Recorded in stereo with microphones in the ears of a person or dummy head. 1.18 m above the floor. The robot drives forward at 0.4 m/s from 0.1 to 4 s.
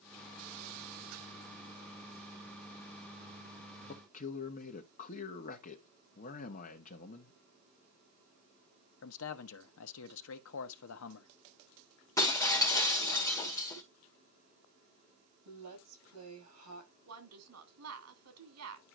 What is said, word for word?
Book killer made a clear racket. Where am I, gentlemen? From Stavanger, I steered a straight course for the Hummer. Let's play hot. One does not laugh at a yak.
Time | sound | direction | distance
3.9 | a man speaking | 45° left (ahead or behind) | 1.3 m
9.0 | a man speaking | 80° left | 1.0 m
12.2 | breaking glass | 20° left (ahead or behind) | 2.5 m
15.4 | a woman speaking | 85° right | 6 m
17.1 | a woman speaking | 80° right | 2.5 m